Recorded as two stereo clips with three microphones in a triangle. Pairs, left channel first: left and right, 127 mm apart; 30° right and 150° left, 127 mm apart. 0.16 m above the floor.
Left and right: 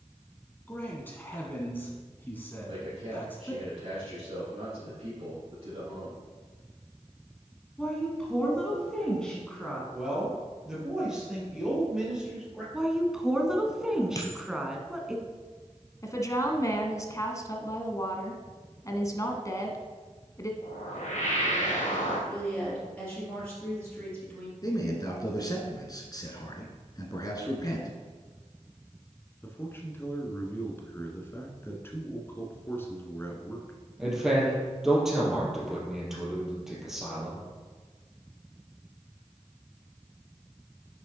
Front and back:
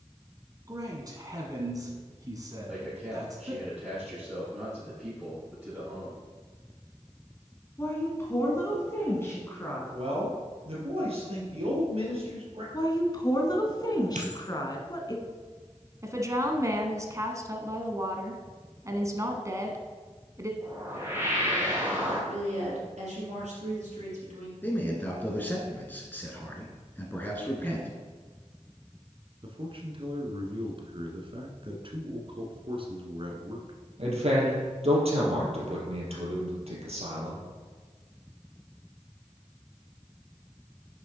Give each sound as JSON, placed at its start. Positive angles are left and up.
{"t": 0.7, "sound": "a man speaking", "azimuth_deg": 145, "distance_m": 1.3}
{"t": 2.7, "sound": "a man speaking", "azimuth_deg": -120, "distance_m": 4.5}
{"t": 7.8, "sound": "a woman speaking", "azimuth_deg": 15, "distance_m": 1.6}
{"t": 9.9, "sound": "a man speaking", "azimuth_deg": -175, "distance_m": 4.0}
{"t": 12.7, "sound": "a woman speaking", "azimuth_deg": -10, "distance_m": 1.4}
{"t": 14.2, "sound": "a dropped coin", "azimuth_deg": 150, "distance_m": 1.6}
{"t": 16.0, "sound": "a woman speaking", "azimuth_deg": 120, "distance_m": 1.1}
{"t": 20.6, "sound": "a whoosh", "azimuth_deg": 80, "distance_m": 2.5}
{"t": 22.3, "sound": "a woman speaking", "azimuth_deg": 170, "distance_m": 4.0}
{"t": 24.6, "sound": "a man speaking", "azimuth_deg": 40, "distance_m": 1.8}
{"t": 29.4, "sound": "a man speaking", "azimuth_deg": 155, "distance_m": 1.6}
{"t": 34.0, "sound": "a man speaking", "azimuth_deg": -175, "distance_m": 3.5}